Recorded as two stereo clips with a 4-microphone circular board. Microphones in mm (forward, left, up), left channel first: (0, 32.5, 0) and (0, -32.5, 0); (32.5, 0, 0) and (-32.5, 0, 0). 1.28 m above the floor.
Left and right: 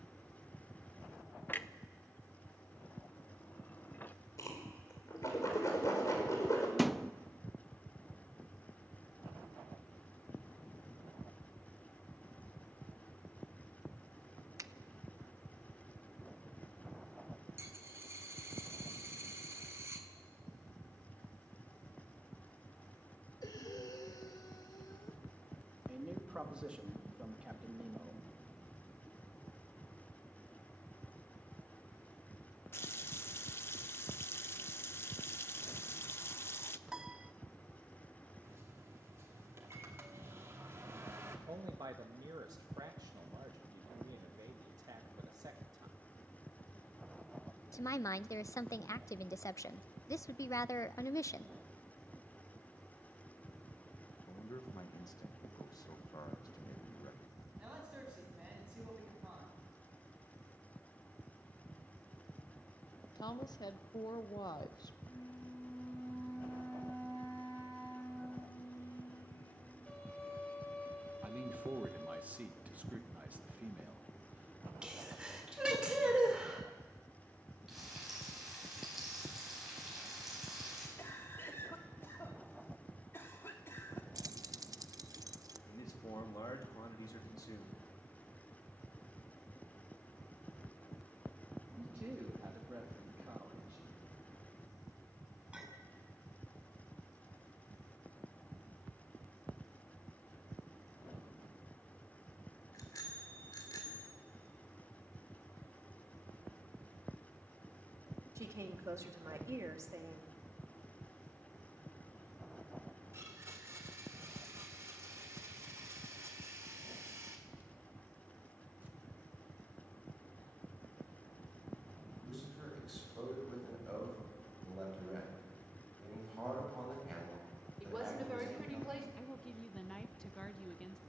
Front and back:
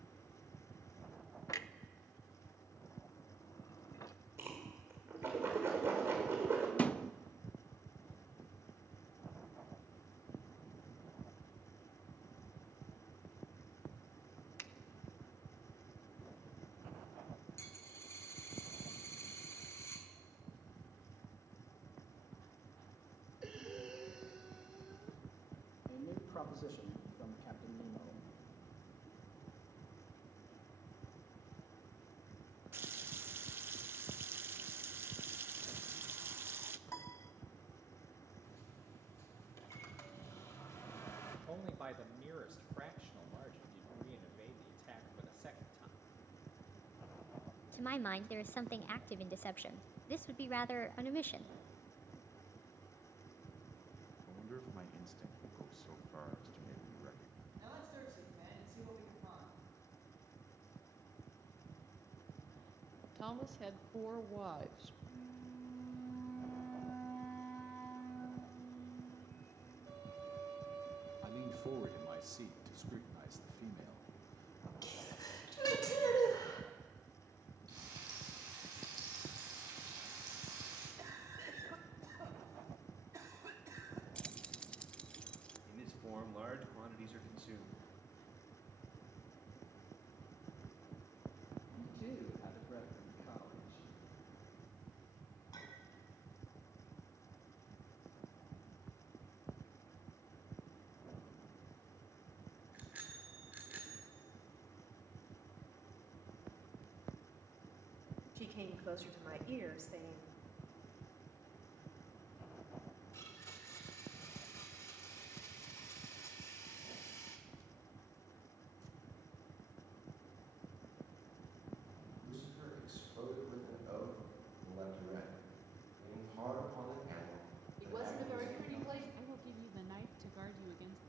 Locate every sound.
1.5 s a clunk: 30° left, 0.7 m
4.4 s a whoosh: 125° left, 5 m
6.8 s a thud: straight ahead, 0.6 m
14.6 s a finger snap: 50° right, 0.6 m
17.6 s a dropped coin: 40° right, 3 m
23.4 s breathing: 105° left, 1.2 m
25.9 s a man speaking: 15° right, 2.5 m
32.7 s a running tap: 135° left, 0.6 m
36.9 s a piano: 15° right, 0.6 m
38.4 s a microwave: 40° right, 2.5 m
41.5 s a man speaking: 110° right, 1.2 m
47.7 s a woman speaking: 55° left, 0.5 m
54.3 s a man speaking: 85° left, 1.4 m
57.6 s a man speaking: 165° right, 8 m
63.1 s a woman speaking: 90° left, 0.8 m
65.1 s a flute: 80° left, 10 m
69.9 s a violin: 165° left, 8 m
71.2 s a man speaking: 155° right, 1.2 m
74.8 s a sneeze: 15° right, 4 m
77.7 s frying: 175° right, 9.5 m
81.0 s a cough: 140° left, 3 m
84.2 s keys jangling: 75° right, 0.6 m
85.7 s a man speaking: 105° left, 3 m
91.8 s a woman speaking: 30° right, 2 m
95.5 s a clink: 15° right, 6.5 m
102.7 s a bicycle bell: 115° left, 2.5 m
108.3 s a woman speaking: 130° right, 1.9 m
113.1 s a blender: 40° right, 3.5 m
117.5 s keys jangling: 155° right, 1.8 m
122.2 s a man speaking: straight behind, 8 m
127.8 s a woman speaking: 170° right, 4.5 m
129.2 s a woman speaking: 165° left, 0.8 m